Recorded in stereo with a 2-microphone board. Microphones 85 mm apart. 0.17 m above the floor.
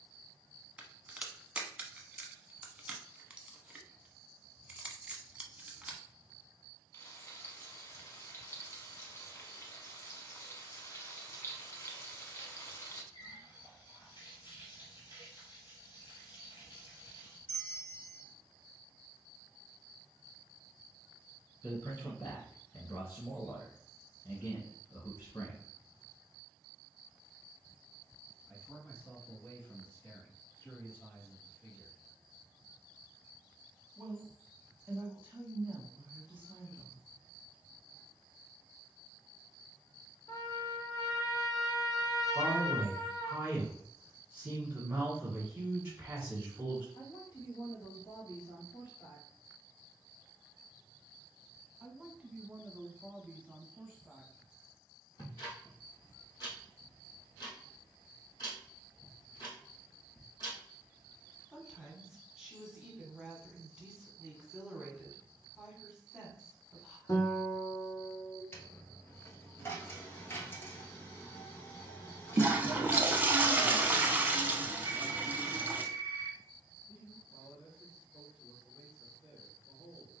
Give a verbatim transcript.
So the prince went back and brought some more water, and again a hoop sprang. I tore myself away from the staring, curious eyes of the figure. Well, and I will tell you now what I have decided on. Far away, high up, seemed the mouth of a huge passage full of... I'd like to be one of those bobbies on horseback. I'd like to be one of those bobbies on horseback. Sometimes she was even rather indecently exhilarated by her sense of He who followed us and spoke to us away up there, behold,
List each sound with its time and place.
0.8 s a crack: 15° right (ahead or behind), 0.8 m
6.9 s frying: 30° left (ahead or behind), 0.9 m
13.1 s a running tap: 50° left (ahead or behind), 2.5 m
17.5 s a bell: 15° left (ahead or behind), 1.2 m
21.6 s a man speaking: 40° left (ahead or behind), 2.5 m
28.5 s a man speaking: 25° left (ahead or behind), 1.6 m
34.0 s a woman speaking: 25° right (ahead or behind), 1.3 m
40.3 s a trumpet: 40° left (ahead or behind), 0.9 m
42.4 s a man speaking: 20° right (ahead or behind), 1.5 m
47.0 s a woman speaking: 45° left (ahead or behind), 2.5 m
51.8 s a woman speaking: 10° right (ahead or behind), 1.0 m
55.2 s ticking: 50° left (ahead or behind), 2.5 m
61.5 s a woman speaking: 10° right (ahead or behind), 1.5 m
67.1 s a guitar: 40° left (ahead or behind), 1.3 m
68.5 s a dropped coin: 25° left (ahead or behind), 1.0 m
72.4 s a toilet flushing: 20° right (ahead or behind), 0.6 m
74.8 s a phone ringing: 60° left (ahead or behind), 1.5 m
76.9 s a man speaking: 35° left (ahead or behind), 2.5 m